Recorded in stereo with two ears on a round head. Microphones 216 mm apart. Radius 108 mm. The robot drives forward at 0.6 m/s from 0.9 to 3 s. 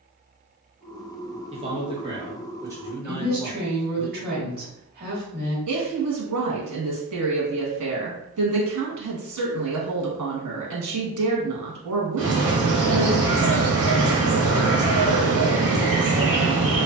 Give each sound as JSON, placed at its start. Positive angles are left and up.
{"t": 1.5, "sound": "a man speaking", "side_deg": -25, "distance_m": 0.7}
{"t": 3.0, "sound": "a woman speaking", "side_deg": -45, "distance_m": 1.5}
{"t": 5.7, "sound": "a woman speaking", "side_deg": -80, "distance_m": 0.9}
{"t": 12.2, "sound": "a bird", "side_deg": -65, "distance_m": 0.9}